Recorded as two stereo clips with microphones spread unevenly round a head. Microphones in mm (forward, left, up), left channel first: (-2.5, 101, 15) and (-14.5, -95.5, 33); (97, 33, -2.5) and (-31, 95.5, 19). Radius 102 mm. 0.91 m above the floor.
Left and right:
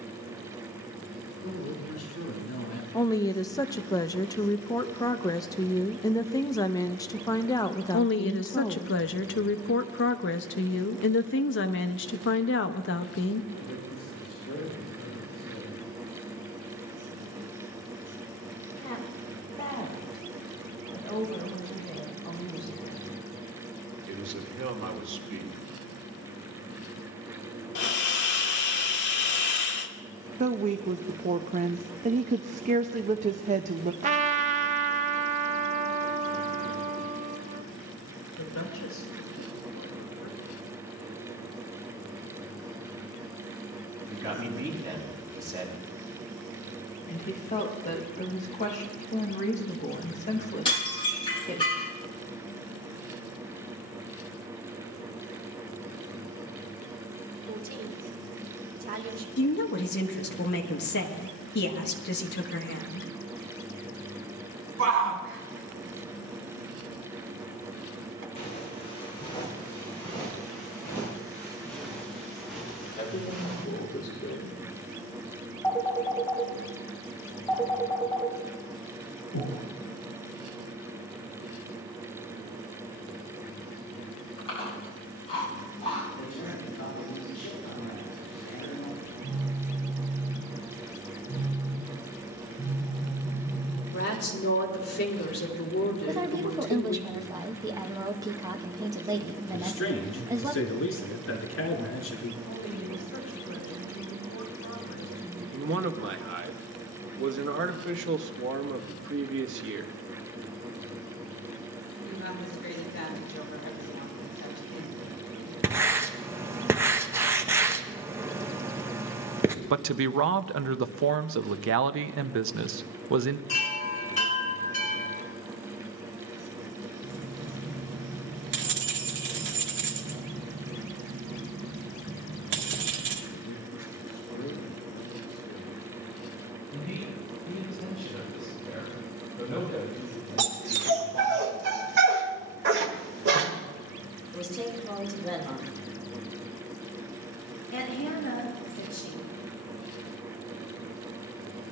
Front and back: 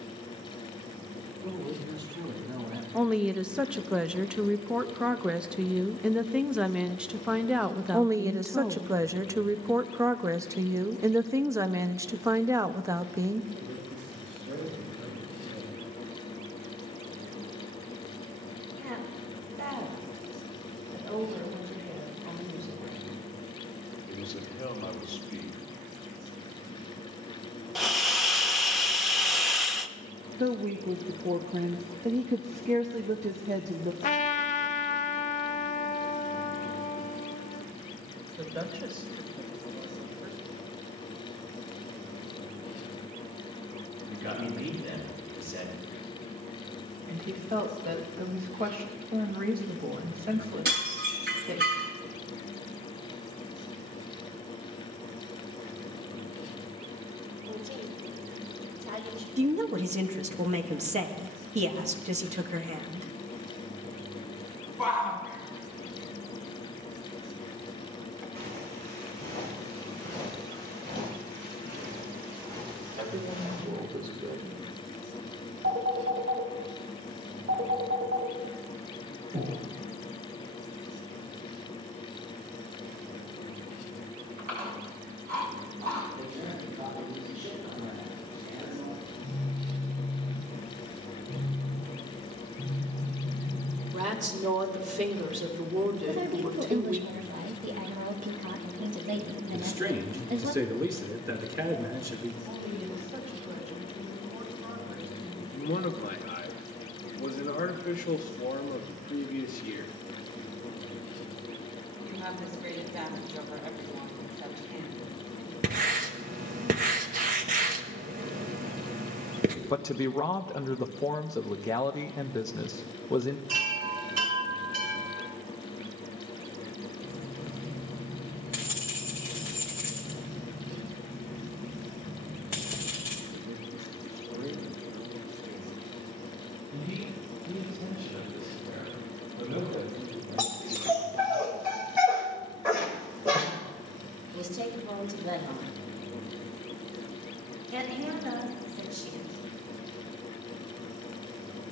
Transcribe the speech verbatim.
Only it is such a pleasure to report progress to you in the things I managed to find out without Only it is told. such a pleasure to report progress to you in the things I managed to find out without being. It was of him I was speaking. So weak was the poor prince that he could scarcely lift his head to look. The Duchess. You got me beat then, he said. And he felt that his questions were unreasonable and senseless. It Do you know what his interest will make him say? He asked as he took her hand. Fuck! Everyone in the world is good. Gnawed the fingers of the wounded. But our beautiful English butterflies, the admiral, peacock, and painted lady, it's strange, to say the least of it, that the cabman should be. In one of my hives was an artificial swarm of the previous year. You have this great advantage over everyone except him. But to be robbed under the forms of legality and business was in. Aunt Hannah, said she.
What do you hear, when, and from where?
1.4 s a man speaking: 100° left, 6 m
2.9 s a woman speaking: 55° left, 0.7 m
7.9 s a woman speaking: 80° left, 0.8 m
13.5 s a man speaking: 130° left, 4.5 m
18.8 s a woman speaking: 155° left, 7 m
24.1 s a man speaking: 75° right, 1.6 m
27.8 s a hiss: 60° left, 1.0 m
30.4 s a woman speaking: 150° right, 0.6 m
34.0 s a trumpet: 40° right, 0.5 m
38.4 s a woman speaking: 95° left, 3 m
44.1 s a man speaking: 165° right, 5.5 m
47.1 s a woman speaking: 140° left, 3.5 m
50.6 s dishes clattering: 155° left, 5.5 m
57.5 s a woman speaking: 140° right, 2.5 m
59.4 s a woman speaking: 115° left, 1.4 m
64.8 s a shout: 115° right, 2.5 m
68.3 s footsteps: 150° left, 4 m; by 73.6 s straight behind, 7 m
73.0 s a woman speaking: 135° left, 2.5 m
75.6 s a phone ringing: 165° left, 3 m
79.3 s breathing: 105° left, 4 m
84.4 s chewing: 150° left, 7.5 m
86.2 s a man speaking: 130° left, 7.5 m
89.0 s a phone buzzing: 170° right, 6.5 m
93.9 s a woman speaking: 120° left, 3.5 m
96.1 s a woman speaking: 165° right, 1.3 m
99.5 s a man speaking: 85° left, 3 m
102.5 s a woman speaking: 115° left, 5 m
105.5 s a man speaking: 65° right, 1.1 m
112.0 s a woman speaking: 120° left, 5.5 m
115.6 s writing: 175° right, 0.7 m
119.7 s a man speaking: 90° right, 0.6 m
123.5 s a chime: 140° left, 6 m
127.0 s keys jangling: 125° right, 1.8 m
133.3 s a man speaking: 125° left, 1.5 m
136.7 s a man speaking: straight behind, 6 m
140.4 s a dog barking: 125° right, 1.6 m
144.3 s a woman speaking: 175° left, 5.5 m
147.7 s a woman speaking: 135° left, 4 m